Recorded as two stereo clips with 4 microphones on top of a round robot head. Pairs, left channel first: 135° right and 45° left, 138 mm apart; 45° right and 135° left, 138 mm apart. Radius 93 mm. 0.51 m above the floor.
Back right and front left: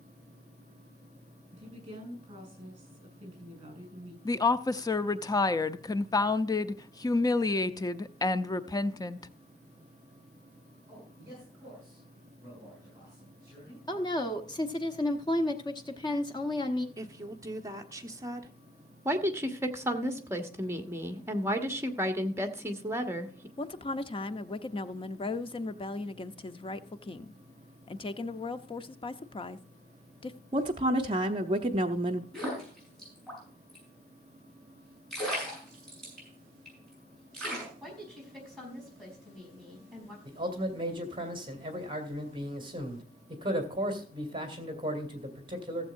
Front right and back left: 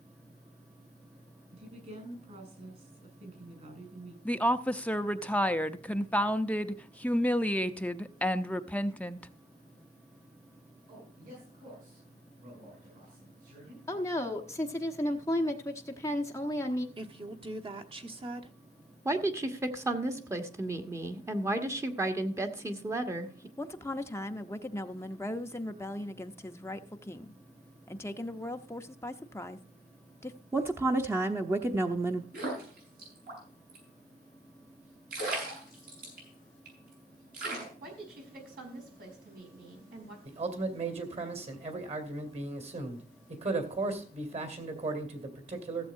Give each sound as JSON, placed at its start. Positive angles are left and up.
{"t": 1.5, "sound": "a woman speaking", "azimuth_deg": 100, "distance_m": 6.5}
{"t": 4.2, "sound": "a woman speaking", "azimuth_deg": -110, "distance_m": 0.7}
{"t": 10.9, "sound": "a man speaking", "azimuth_deg": 110, "distance_m": 6.5}
{"t": 13.9, "sound": "a woman speaking", "azimuth_deg": -100, "distance_m": 1.3}
{"t": 17.0, "sound": "a woman speaking", "azimuth_deg": 105, "distance_m": 1.4}
{"t": 19.1, "sound": "a woman speaking", "azimuth_deg": 95, "distance_m": 1.4}
{"t": 23.6, "sound": "a woman speaking", "azimuth_deg": -105, "distance_m": 0.8}
{"t": 30.5, "sound": "a woman speaking", "azimuth_deg": 70, "distance_m": 0.8}
{"t": 32.3, "sound": "a splash", "azimuth_deg": 135, "distance_m": 6.5}
{"t": 37.8, "sound": "a woman speaking", "azimuth_deg": 135, "distance_m": 5.0}
{"t": 40.2, "sound": "a man speaking", "azimuth_deg": 100, "distance_m": 2.5}